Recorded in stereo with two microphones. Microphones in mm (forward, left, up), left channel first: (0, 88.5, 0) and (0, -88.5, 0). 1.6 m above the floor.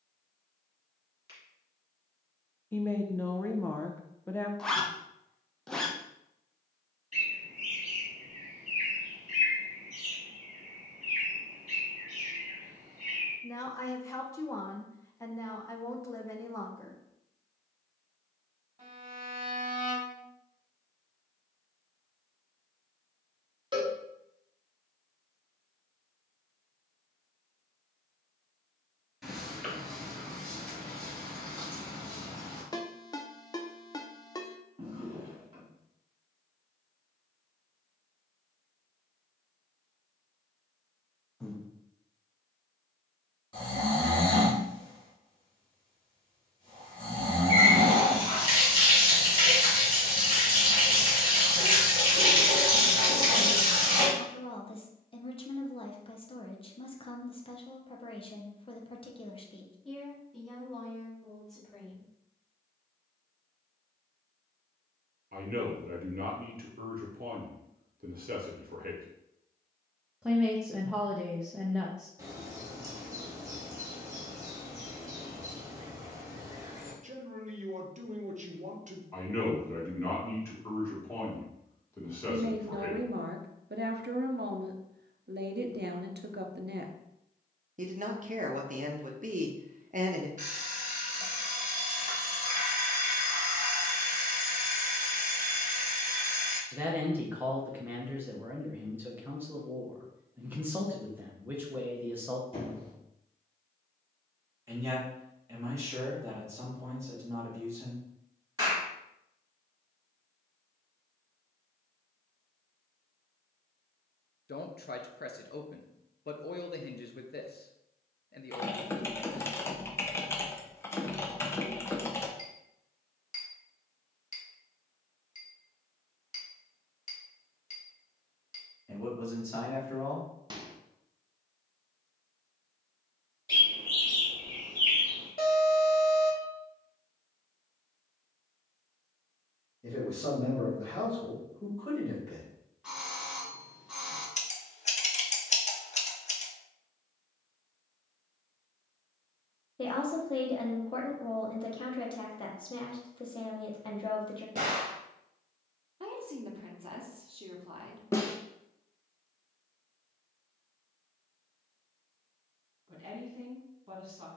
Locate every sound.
1.3 s a finger snap: 25° right (ahead or behind), 2.5 m
2.7 s a woman speaking: 10° left (ahead or behind), 0.5 m
4.6 s a zipper: 5° left (ahead or behind), 0.7 m
7.1 s a bird: 45° right (ahead or behind), 1.4 m
13.4 s a woman speaking: 20° left (ahead or behind), 0.7 m
18.8 s a violin: 40° right (ahead or behind), 1.4 m
23.7 s a cowbell: 30° right (ahead or behind), 1.0 m
29.2 s footsteps: centre (ahead or behind), 1.7 m; by 32.6 s 15° left (ahead or behind), 3 m
32.7 s a ringtone: 25° left (ahead or behind), 0.5 m
34.8 s a drawer: 35° right (ahead or behind), 1.7 m
41.4 s breathing: 5° left (ahead or behind), 0.7 m
43.5 s snoring: 30° left (ahead or behind), 1.7 m
47.5 s a running tap: 30° right (ahead or behind), 1.6 m
54.2 s a woman speaking: 35° left (ahead or behind), 0.8 m
59.9 s a woman speaking: centre (ahead or behind), 2.5 m
65.3 s a man speaking: 60° right (ahead or behind), 0.8 m
70.2 s a woman speaking: 5° right (ahead or behind), 0.6 m
72.2 s a bird: 20° right (ahead or behind), 1.4 m
77.0 s a man speaking: 45° right (ahead or behind), 0.8 m
79.1 s a man speaking: 15° left (ahead or behind), 1.8 m
82.3 s a woman speaking: 85° right, 0.6 m
87.8 s a man speaking: 50° right (ahead or behind), 0.7 m
90.4 s an alarm clock: 50° right (ahead or behind), 1.1 m
96.7 s a man speaking: 10° right (ahead or behind), 0.9 m
102.5 s a squeak: 30° left (ahead or behind), 1.3 m
104.7 s a man speaking: 20° right (ahead or behind), 2 m
108.6 s a clap: 20° right (ahead or behind), 2.5 m
114.5 s a man speaking: 75° left (ahead or behind), 0.6 m
118.5 s typing on a keyboard: 15° left (ahead or behind), 0.5 m
122.4 s a clink: 45° left (ahead or behind), 1.5 m
128.9 s a man speaking: 15° left (ahead or behind), 1.6 m
130.5 s a microwave: 25° right (ahead or behind), 0.6 m
133.5 s a bird: 20° right (ahead or behind), 1.5 m
135.4 s an alarm: 60° left (ahead or behind), 1.2 m
139.8 s a man speaking: 20° left (ahead or behind), 2 m
142.8 s a doorbell: 5° right (ahead or behind), 1.4 m
144.4 s scissors: 45° left (ahead or behind), 0.6 m
149.8 s a woman speaking: 30° left (ahead or behind), 1.0 m
154.6 s a gunshot: 45° right (ahead or behind), 1.2 m
156.0 s a woman speaking: 35° right (ahead or behind), 0.9 m
158.1 s a snare drum: 15° left (ahead or behind), 0.8 m
162.9 s a woman speaking: 30° right (ahead or behind), 1.9 m